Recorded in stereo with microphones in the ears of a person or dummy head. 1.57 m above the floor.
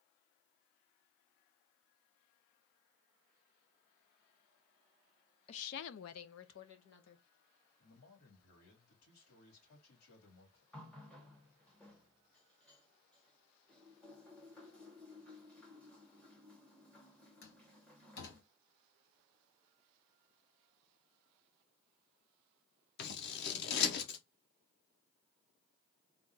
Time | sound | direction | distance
5.5 | a woman speaking | 30° left (ahead or behind) | 0.5 m
7.8 | a man speaking | 85° left | 3 m
10.7 | a running tap | 10° left (ahead or behind) | 1.2 m
17.4 | a door slam | 60° left (ahead or behind) | 2.5 m
23.0 | scissors | 65° left (ahead or behind) | 1.4 m